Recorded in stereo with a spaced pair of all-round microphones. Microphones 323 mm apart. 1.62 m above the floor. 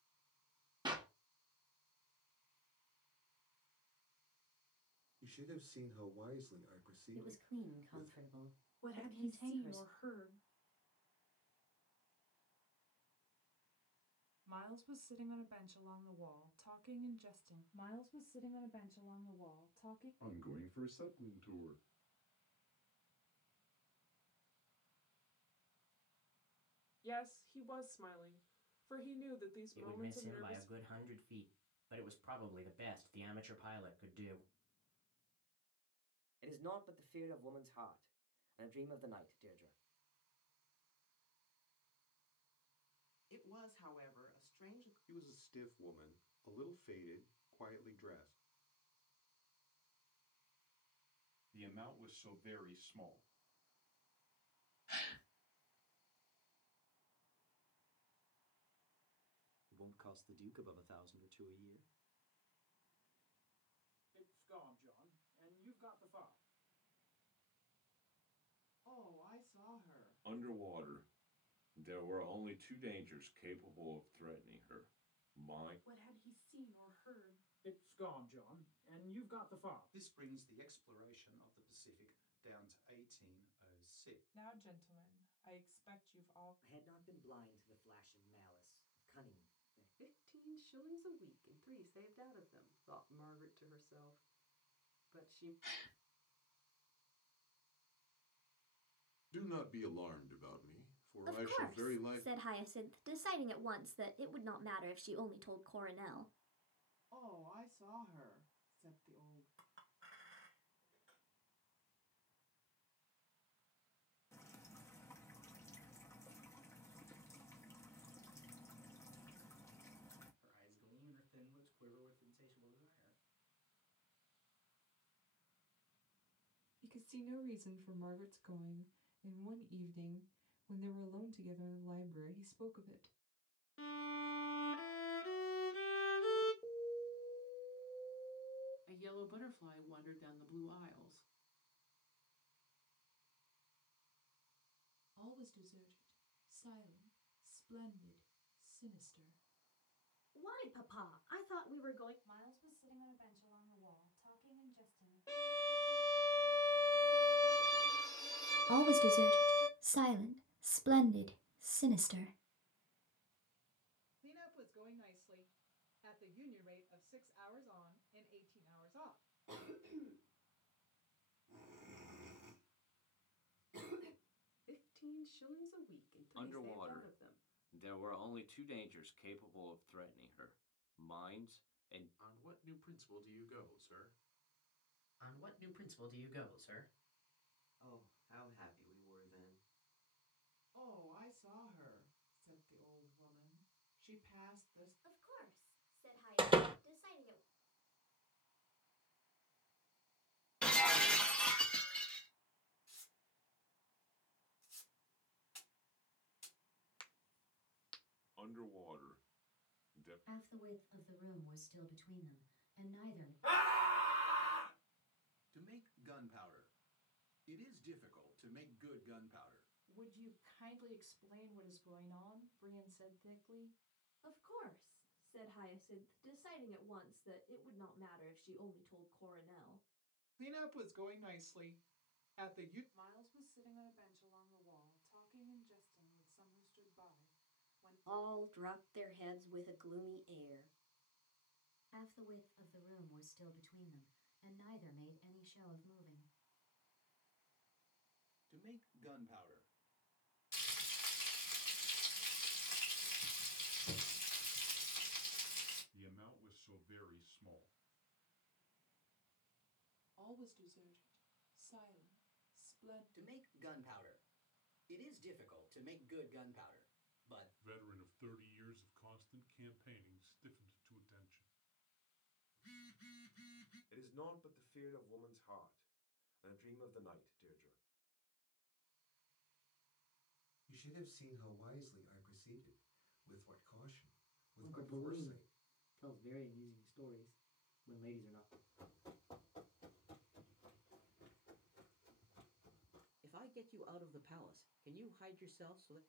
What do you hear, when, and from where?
0.8 s a clap: 15° right (ahead or behind), 0.8 m
5.2 s a man speaking: 45° right (ahead or behind), 1.3 m
7.2 s a woman speaking: 85° right, 1.2 m
8.8 s a woman speaking: 65° left (ahead or behind), 1.9 m
14.5 s a woman speaking: 55° right (ahead or behind), 0.8 m
17.7 s a woman speaking: 25° left (ahead or behind), 0.8 m
20.2 s a man speaking: 65° left (ahead or behind), 2 m
27.0 s a woman speaking: 10° left (ahead or behind), 1.1 m
29.8 s a man speaking: 60° right (ahead or behind), 1.1 m
36.4 s a man speaking: 85° right, 0.6 m
43.3 s a woman speaking: 80° left, 1.4 m
45.1 s a man speaking: 85° left, 0.8 m
51.5 s a man speaking: 25° right (ahead or behind), 1.5 m
54.9 s a gasp: 30° left (ahead or behind), 1.6 m
59.7 s a man speaking: 60° right (ahead or behind), 0.5 m
64.1 s a man speaking: 60° right (ahead or behind), 1.5 m
68.8 s a woman speaking: 50° left (ahead or behind), 1.1 m
70.2 s a man speaking: 30° right (ahead or behind), 1.0 m
75.8 s a woman speaking: 75° left (ahead or behind), 2.5 m
77.6 s a man speaking: 65° left (ahead or behind), 1.8 m
79.9 s a man speaking: 80° right, 2.0 m
84.3 s a woman speaking: 15° left (ahead or behind), 1.4 m
86.6 s a man speaking: 45° left (ahead or behind), 1.4 m
90.0 s a woman speaking: 65° right (ahead or behind), 1.3 m
95.6 s a gasp: 70° left (ahead or behind), 0.7 m
99.3 s a man speaking: 80° left, 0.9 m
101.3 s a woman speaking: 40° right (ahead or behind), 0.6 m
107.1 s a woman speaking: 20° right (ahead or behind), 1.0 m
109.6 s a clink: 40° right (ahead or behind), 0.9 m
114.3 s dripping: 10° left (ahead or behind), 0.5 m
120.4 s a man speaking: 80° right, 2.5 m
126.8 s a woman speaking: 75° right (ahead or behind), 1.4 m
133.8 s a violin: 40° left (ahead or behind), 0.6 m
136.6 s an alarm: 5° left (ahead or behind), 1.0 m
138.9 s a woman speaking: 60° left (ahead or behind), 1.4 m
145.2 s a woman speaking: 80° right, 2.5 m
150.3 s a woman speaking: 65° left (ahead or behind), 1.4 m
152.2 s a woman speaking: 80° left, 3 m
155.3 s a violin: 10° left (ahead or behind), 0.5 m
158.7 s a woman speaking: 40° right (ahead or behind), 0.8 m
164.2 s a woman speaking: 50° right (ahead or behind), 0.7 m
169.5 s a cough: 70° right (ahead or behind), 1.3 m
174.7 s a woman speaking: 70° left (ahead or behind), 1.2 m
176.4 s a man speaking: 65° left (ahead or behind), 0.6 m
182.2 s a man speaking: 70° left (ahead or behind), 1.3 m
185.2 s a man speaking: 60° left (ahead or behind), 2.5 m
187.8 s a man speaking: 80° left, 2 m
190.7 s a woman speaking: 75° right (ahead or behind), 2 m
195.0 s a woman speaking: 50° right (ahead or behind), 1.8 m
196.4 s a door slam: 15° right (ahead or behind), 0.5 m
200.6 s breaking glass: 5° left (ahead or behind), 1.0 m
202.9 s tearing paper: 50° left (ahead or behind), 2.0 m
207.0 s a crack: 15° left (ahead or behind), 0.6 m
208.4 s a man speaking: centre (ahead or behind), 0.8 m
210.3 s a woman speaking: 80° left, 3 m
213.4 s a scream: 50° left (ahead or behind), 2 m
215.5 s a man speaking: 55° right (ahead or behind), 1.0 m
219.9 s a woman speaking: 65° right (ahead or behind), 1.5 m
224.2 s a woman speaking: 70° left (ahead or behind), 1.8 m
230.4 s a woman speaking: 75° right (ahead or behind), 0.9 m
232.9 s a woman speaking: 50° right (ahead or behind), 1.6 m
238.1 s a woman speaking: 70° right (ahead or behind), 0.7 m
241.9 s a woman speaking: 75° left (ahead or behind), 1.0 m
248.5 s a man speaking: 20° right (ahead or behind), 0.9 m
250.5 s frying: 70° left (ahead or behind), 1.7 m
255.9 s a man speaking: 80° right, 2.5 m
260.2 s a woman speaking: 55° right (ahead or behind), 1.4 m
263.1 s a man speaking: 70° right (ahead or behind), 1.3 m
267.6 s a man speaking: 60° right (ahead or behind), 0.9 m
272.6 s a phone buzzing: 85° left, 1.5 m
273.9 s a man speaking: 60° left (ahead or behind), 0.9 m
280.7 s a man speaking: 80° left, 3 m
284.6 s a man speaking: 85° left, 2.5 m
288.5 s running footsteps: 5° left (ahead or behind), 1.9 m; by 293.1 s 60° left (ahead or behind), 3.5 m
293.2 s a woman speaking: 30° right (ahead or behind), 0.6 m